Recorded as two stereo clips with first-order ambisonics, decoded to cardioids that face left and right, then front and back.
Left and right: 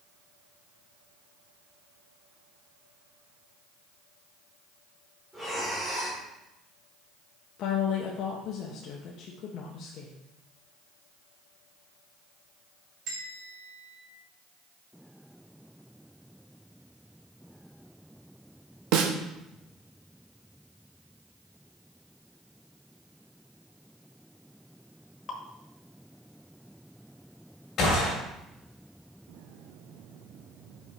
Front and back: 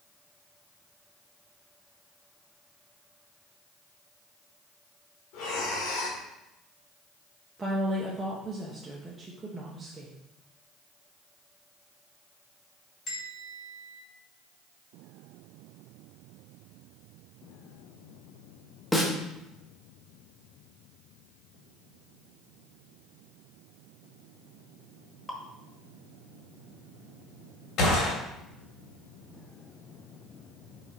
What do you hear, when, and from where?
5.3 s breathing: straight ahead, 1.8 m
7.6 s a woman speaking: 105° left, 0.8 m
13.1 s a bell: 55° right, 3 m
18.9 s a snare drum: 85° right, 0.9 m
25.3 s dripping: 70° left, 1.0 m
27.8 s a gunshot: 35° left, 2.5 m